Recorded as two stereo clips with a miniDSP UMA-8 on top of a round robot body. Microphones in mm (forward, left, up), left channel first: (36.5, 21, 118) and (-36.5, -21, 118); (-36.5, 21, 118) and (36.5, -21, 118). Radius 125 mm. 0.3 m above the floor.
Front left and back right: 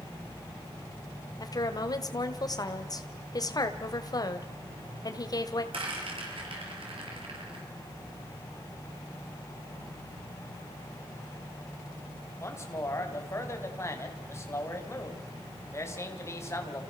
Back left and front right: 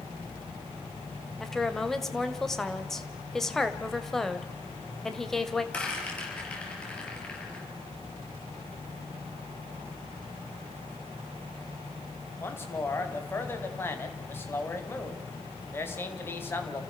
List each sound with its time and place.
1.4 s a woman speaking: 65° left, 2 m
5.7 s a rattle: 135° right, 6.5 m
12.4 s a man speaking: 85° left, 3.5 m